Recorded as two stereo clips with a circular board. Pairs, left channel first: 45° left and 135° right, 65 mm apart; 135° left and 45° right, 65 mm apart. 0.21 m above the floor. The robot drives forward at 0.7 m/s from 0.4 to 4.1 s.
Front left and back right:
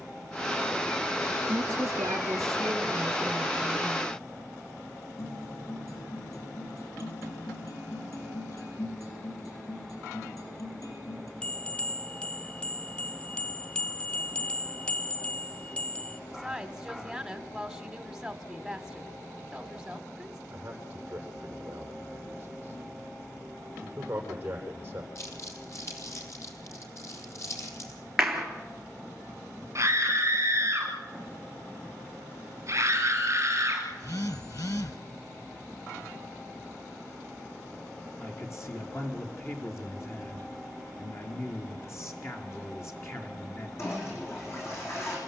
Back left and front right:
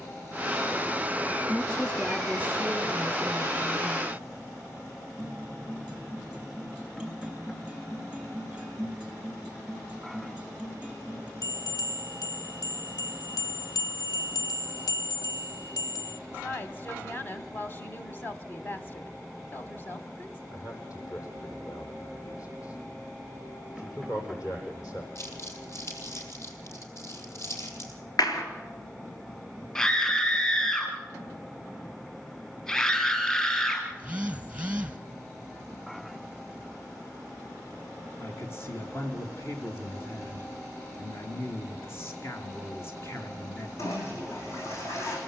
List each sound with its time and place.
1.5 s a woman speaking: 165° right, 2.5 m; by 4.1 s 170° right, 4 m
5.2 s a guitar: 35° left, 6 m
11.4 s a bell: 120° left, 0.7 m
16.3 s a woman speaking: 145° left, 1.1 m
20.5 s a man speaking: 160° left, 7.5 m
25.1 s crumpling: 90° left, 4 m
28.2 s a clap: 135° left, 3.5 m
29.8 s a scream: 150° right, 2.5 m
33.9 s a phone buzzing: 25° left, 1.3 m
38.2 s a man speaking: 85° left, 3.5 m
43.8 s a toilet flushing: 90° left, 9.5 m